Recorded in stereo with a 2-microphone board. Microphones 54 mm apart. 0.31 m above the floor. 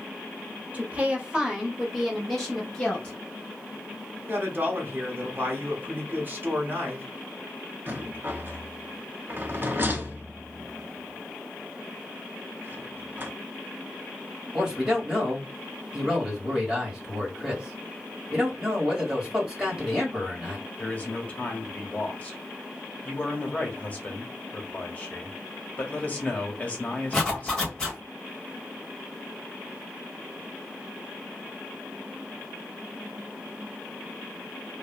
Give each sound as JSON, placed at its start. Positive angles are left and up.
{"t": 0.7, "sound": "a woman speaking", "side_deg": -30, "distance_m": 1.0}
{"t": 4.2, "sound": "a man speaking", "side_deg": -35, "distance_m": 1.2}
{"t": 7.9, "sound": "a rattle", "side_deg": -35, "distance_m": 0.7}
{"t": 14.5, "sound": "a man speaking", "side_deg": -10, "distance_m": 1.8}
{"t": 20.8, "sound": "a man speaking", "side_deg": 30, "distance_m": 1.0}
{"t": 27.1, "sound": "a zipper", "side_deg": 10, "distance_m": 1.3}